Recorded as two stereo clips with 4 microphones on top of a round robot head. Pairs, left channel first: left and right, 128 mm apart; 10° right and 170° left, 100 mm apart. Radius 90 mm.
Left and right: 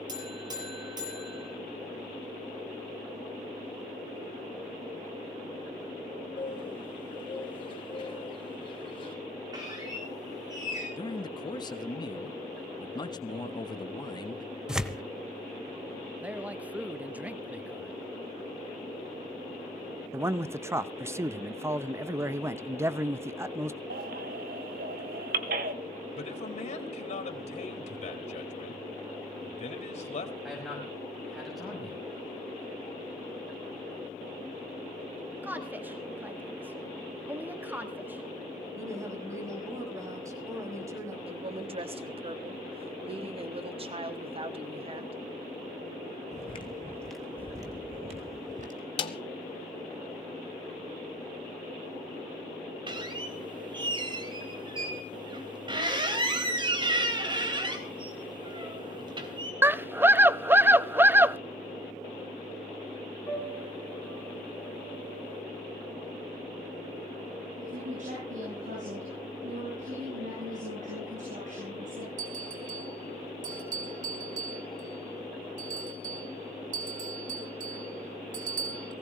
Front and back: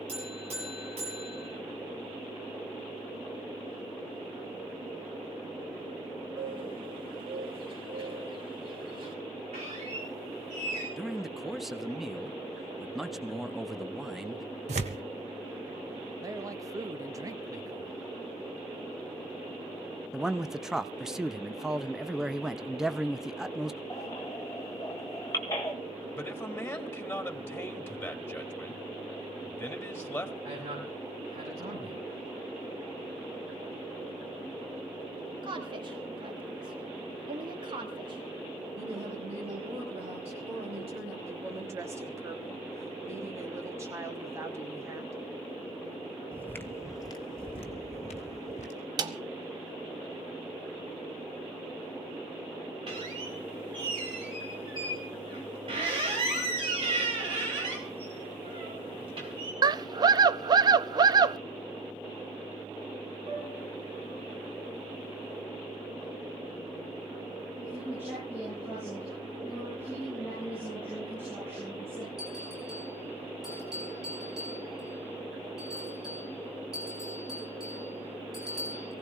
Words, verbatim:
During the course of the meal, with much more over the wine, they're like food and drink, Nico. The one with the trough pursued him and followed him everywhere he went, endeavoring with the utmost... But if a man cannot obtain to that judgment, then it is left... I have not had a time yet. Codfish, my prince. Only a codfish. We will have a naval war round, or only turn up a woman dressed in purple, leading a little child without any hand.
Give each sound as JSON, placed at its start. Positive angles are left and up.
{"t": 0.1, "sound": "a buzzer", "azimuth_deg": -150, "distance_m": 6.0}
{"t": 6.4, "sound": "a bird", "azimuth_deg": 140, "distance_m": 3.5}
{"t": 9.5, "sound": "a squeak", "azimuth_deg": -150, "distance_m": 7.5}
{"t": 11.0, "sound": "a man speaking", "azimuth_deg": 85, "distance_m": 1.2}
{"t": 14.7, "sound": "tearing paper", "azimuth_deg": -175, "distance_m": 0.8}
{"t": 16.2, "sound": "a man speaking", "azimuth_deg": -165, "distance_m": 0.8}
{"t": 20.1, "sound": "a man speaking", "azimuth_deg": -115, "distance_m": 0.6}
{"t": 23.9, "sound": "a baby crying", "azimuth_deg": -80, "distance_m": 1.3}
{"t": 26.1, "sound": "a man speaking", "azimuth_deg": 65, "distance_m": 2.5}
{"t": 30.4, "sound": "a man speaking", "azimuth_deg": 180, "distance_m": 5.5}
{"t": 35.4, "sound": "a woman speaking", "azimuth_deg": -165, "distance_m": 1.6}
{"t": 38.8, "sound": "a woman speaking", "azimuth_deg": -155, "distance_m": 5.5}
{"t": 41.3, "sound": "a woman speaking", "azimuth_deg": -130, "distance_m": 1.5}
{"t": 46.3, "sound": "footsteps", "azimuth_deg": 60, "distance_m": 0.9}
{"t": 49.0, "sound": "a snare drum", "azimuth_deg": 130, "distance_m": 0.8}
{"t": 52.9, "sound": "a squeak", "azimuth_deg": -145, "distance_m": 3.5}
{"t": 59.6, "sound": "a scream", "azimuth_deg": -160, "distance_m": 0.6}
{"t": 63.3, "sound": "a piano", "azimuth_deg": 165, "distance_m": 6.5}
{"t": 67.6, "sound": "a woman speaking", "azimuth_deg": -115, "distance_m": 9.5}
{"t": 72.2, "sound": "a bell", "azimuth_deg": -105, "distance_m": 4.0}